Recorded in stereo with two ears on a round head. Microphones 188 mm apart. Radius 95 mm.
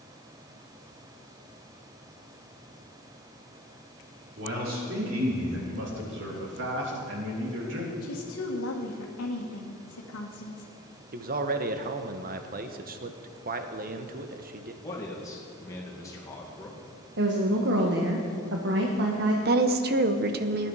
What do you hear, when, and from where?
4.4 s a man speaking: 65° right (ahead or behind), 4 m
5.7 s a man speaking: 65° right (ahead or behind), 3 m
8.0 s a woman speaking: 70° left (ahead or behind), 1.5 m
11.1 s a man speaking: 45° right (ahead or behind), 1.0 m
14.8 s a man speaking: 15° left (ahead or behind), 2 m
17.2 s a woman speaking: 60° right (ahead or behind), 1.4 m
19.4 s a woman speaking: 45° right (ahead or behind), 0.9 m